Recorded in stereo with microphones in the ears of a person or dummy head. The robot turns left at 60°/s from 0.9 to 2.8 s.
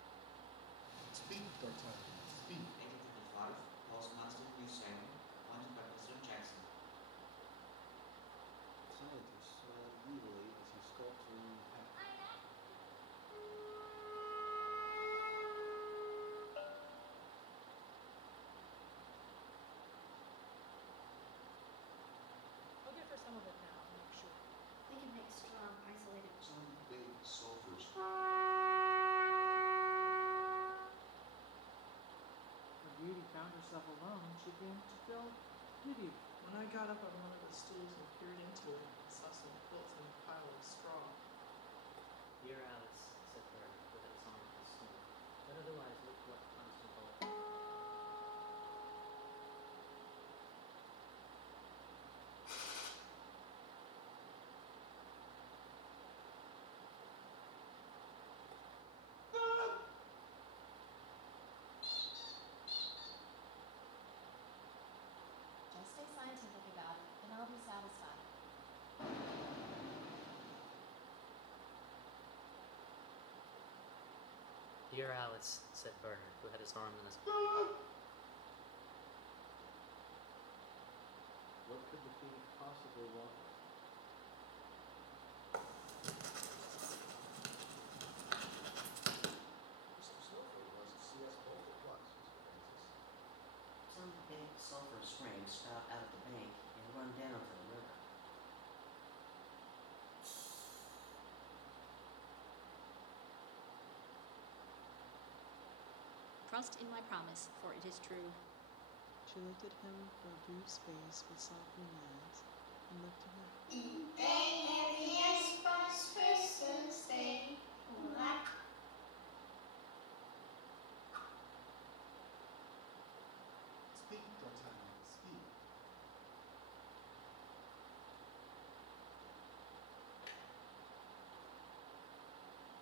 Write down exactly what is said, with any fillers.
Speak, Doctor. Speak. eighteen fifty-five, Postmaster Hussein, appointed by President Jackson. Scientists swelled eagerly as he stalked through the path. I'll get for some of it now, make sure. They can make strong, isolated... Some big sulfurs. Beauty found herself alone, she began to feel pity. When I got up on one of the stools and peered into it, I saw some quilts and a pile of straw. Dear Alice, said Harry, with its arm to smooth, but otherwise looked like Constable. Just stay scientific about it, and I'll be satisfied. Dear Alice, said Bernard, who had his arm in his... What could the thief possibly want? Mister Snowford wants to see us both at once, Mister Francis. Some big sulfur springs spout out of the bank and run down to the river. Trust in my promise, for it is true. She looked at him for a brief space with softening eyes, and looked at her. Speak, D'Artagnan, speak.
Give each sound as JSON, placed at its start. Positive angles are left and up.
{"t": 1.1, "sound": "a man speaking", "azimuth_deg": -90, "distance_m": 2.0}
{"t": 2.8, "sound": "a man speaking", "side_deg": 70, "distance_m": 9.0}
{"t": 8.9, "sound": "a man speaking", "side_deg": -70, "distance_m": 1.1}
{"t": 11.9, "sound": "a child speaking", "side_deg": -40, "distance_m": 0.5}
{"t": 13.3, "sound": "a flute", "side_deg": 20, "distance_m": 1.8}
{"t": 16.6, "sound": "a bell", "side_deg": 45, "distance_m": 1.3}
{"t": 22.9, "sound": "a woman speaking", "side_deg": -10, "distance_m": 1.4}
{"t": 24.9, "sound": "a woman speaking", "side_deg": -55, "distance_m": 3.5}
{"t": 26.4, "sound": "a man speaking", "side_deg": 10, "distance_m": 8.5}
{"t": 27.9, "sound": "a trumpet", "side_deg": -20, "distance_m": 1.3}
{"t": 32.8, "sound": "a woman speaking", "side_deg": 30, "distance_m": 0.8}
{"t": 36.4, "sound": "a woman speaking", "side_deg": 85, "distance_m": 1.5}
{"t": 42.4, "sound": "a man speaking", "side_deg": 20, "distance_m": 1.9}
{"t": 47.2, "sound": "a guitar", "side_deg": 25, "distance_m": 0.7}
{"t": 52.5, "sound": "a gunshot", "side_deg": 55, "distance_m": 2.5}
{"t": 59.3, "sound": "a shout", "side_deg": -60, "distance_m": 3.5}
{"t": 61.8, "sound": "a squeak", "side_deg": 35, "distance_m": 1.5}
{"t": 65.7, "sound": "a woman speaking", "side_deg": -25, "distance_m": 1.5}
{"t": 69.0, "sound": "an explosion", "side_deg": 25, "distance_m": 9.0}
{"t": 74.9, "sound": "a man speaking", "side_deg": 20, "distance_m": 1.0}
{"t": 77.3, "sound": "a shout", "side_deg": 25, "distance_m": 4.0}
{"t": 81.6, "sound": "a man speaking", "side_deg": 25, "distance_m": 1.3}
{"t": 85.5, "sound": "writing", "side_deg": -70, "distance_m": 1.1}
{"t": 90.0, "sound": "a man speaking", "side_deg": -65, "distance_m": 6.0}
{"t": 93.9, "sound": "a man speaking", "side_deg": 15, "distance_m": 7.0}
{"t": 100.2, "sound": "laughter", "side_deg": -45, "distance_m": 2.0}
{"t": 106.5, "sound": "a woman speaking", "side_deg": -65, "distance_m": 0.7}
{"t": 109.3, "sound": "a woman speaking", "side_deg": 25, "distance_m": 0.5}
{"t": 113.7, "sound": "singing", "side_deg": 80, "distance_m": 4.0}
{"t": 118.4, "sound": "a whoosh", "side_deg": -55, "distance_m": 1.9}
{"t": 124.0, "sound": "a man speaking", "side_deg": -75, "distance_m": 6.0}
{"t": 130.2, "sound": "a clunk", "side_deg": 30, "distance_m": 1.7}